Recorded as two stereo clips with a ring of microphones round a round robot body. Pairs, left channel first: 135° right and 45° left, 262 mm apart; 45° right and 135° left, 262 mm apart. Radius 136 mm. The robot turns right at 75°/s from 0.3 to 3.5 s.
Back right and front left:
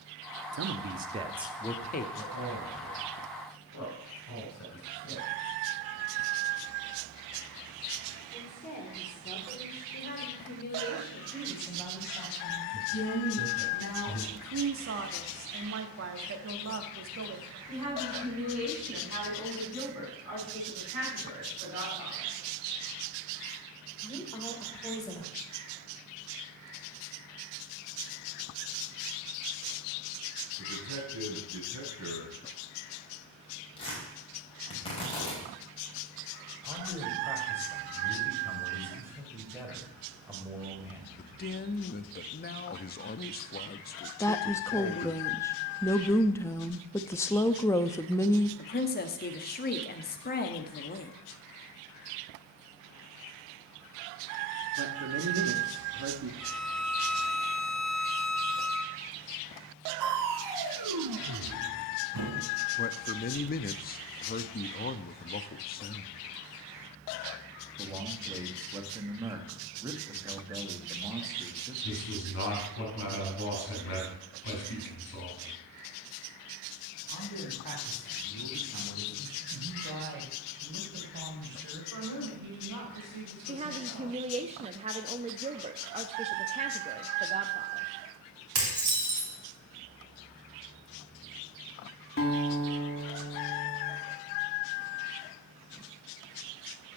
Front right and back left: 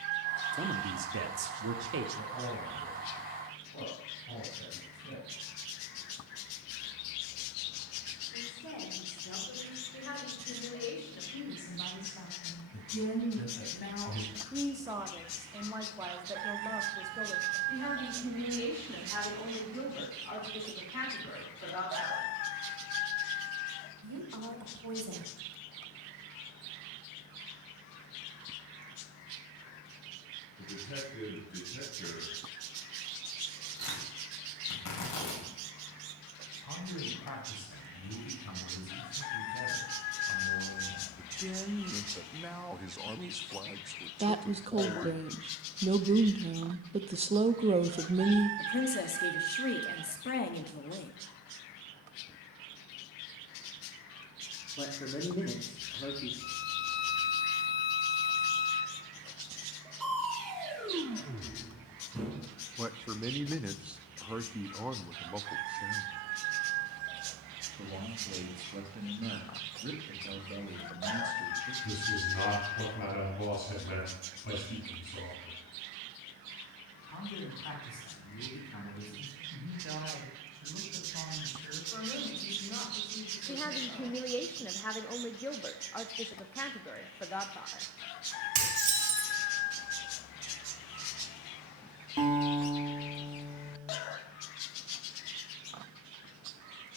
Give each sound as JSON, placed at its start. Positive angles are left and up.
{"t": 0.5, "sound": "a man speaking", "azimuth_deg": 65, "distance_m": 1.0}
{"t": 2.2, "sound": "a man speaking", "azimuth_deg": 160, "distance_m": 3.5}
{"t": 8.3, "sound": "a woman speaking", "azimuth_deg": -70, "distance_m": 2.5}
{"t": 9.9, "sound": "a woman speaking", "azimuth_deg": -85, "distance_m": 2.5}
{"t": 11.3, "sound": "a woman speaking", "azimuth_deg": -55, "distance_m": 4.0}
{"t": 12.7, "sound": "a man speaking", "azimuth_deg": -95, "distance_m": 3.5}
{"t": 14.3, "sound": "a woman speaking", "azimuth_deg": 60, "distance_m": 1.4}
{"t": 17.7, "sound": "a woman speaking", "azimuth_deg": -20, "distance_m": 6.5}
{"t": 24.0, "sound": "a woman speaking", "azimuth_deg": 150, "distance_m": 2.0}
{"t": 30.6, "sound": "a man speaking", "azimuth_deg": 5, "distance_m": 4.5}
{"t": 33.8, "sound": "tearing paper", "azimuth_deg": -65, "distance_m": 4.0}
{"t": 36.6, "sound": "a man speaking", "azimuth_deg": -35, "distance_m": 3.0}
{"t": 41.2, "sound": "a man speaking", "azimuth_deg": -140, "distance_m": 0.6}
{"t": 44.2, "sound": "a woman speaking", "azimuth_deg": 160, "distance_m": 0.6}
{"t": 48.6, "sound": "a woman speaking", "azimuth_deg": -90, "distance_m": 1.0}
{"t": 54.8, "sound": "a man speaking", "azimuth_deg": 25, "distance_m": 1.1}
{"t": 56.4, "sound": "a violin", "azimuth_deg": -45, "distance_m": 0.8}
{"t": 60.0, "sound": "crushing", "azimuth_deg": 45, "distance_m": 1.1}
{"t": 62.8, "sound": "a man speaking", "azimuth_deg": -145, "distance_m": 0.6}
{"t": 67.8, "sound": "a man speaking", "azimuth_deg": 110, "distance_m": 1.4}
{"t": 71.8, "sound": "a man speaking", "azimuth_deg": -90, "distance_m": 5.0}
{"t": 77.1, "sound": "a man speaking", "azimuth_deg": -75, "distance_m": 4.0}
{"t": 79.5, "sound": "a woman speaking", "azimuth_deg": 95, "distance_m": 3.5}
{"t": 81.9, "sound": "a woman speaking", "azimuth_deg": 40, "distance_m": 4.0}
{"t": 83.5, "sound": "a woman speaking", "azimuth_deg": 30, "distance_m": 0.8}
{"t": 88.5, "sound": "dishes clattering", "azimuth_deg": 75, "distance_m": 3.0}
{"t": 92.2, "sound": "a guitar", "azimuth_deg": -165, "distance_m": 1.6}